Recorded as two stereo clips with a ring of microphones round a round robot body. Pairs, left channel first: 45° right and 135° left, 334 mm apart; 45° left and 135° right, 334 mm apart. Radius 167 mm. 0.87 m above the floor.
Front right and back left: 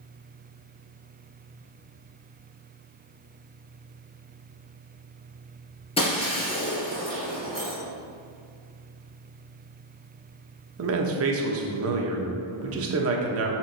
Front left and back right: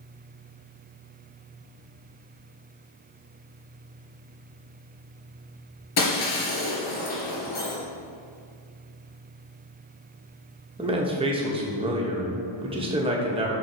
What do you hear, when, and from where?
6.0 s breaking glass: 30° left, 2.5 m
10.8 s a man speaking: 155° left, 0.9 m